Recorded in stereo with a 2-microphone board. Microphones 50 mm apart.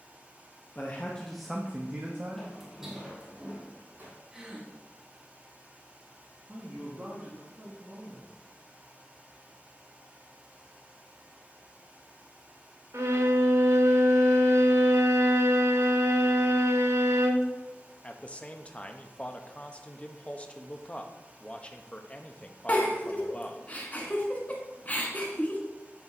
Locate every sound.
0.8 s a man speaking: 40° left (ahead or behind), 0.9 m; by 2.5 s 60° right (ahead or behind), 1.1 m
2.4 s footsteps: centre (ahead or behind), 2.5 m; by 4.1 s 50° right (ahead or behind), 3 m
4.3 s a gasp: 20° right (ahead or behind), 1.6 m
6.5 s a man speaking: 45° right (ahead or behind), 1.7 m
12.9 s a violin: 70° right (ahead or behind), 0.9 m
18.0 s a man speaking: 20° left (ahead or behind), 0.7 m
22.7 s a giggle: 30° left (ahead or behind), 1.3 m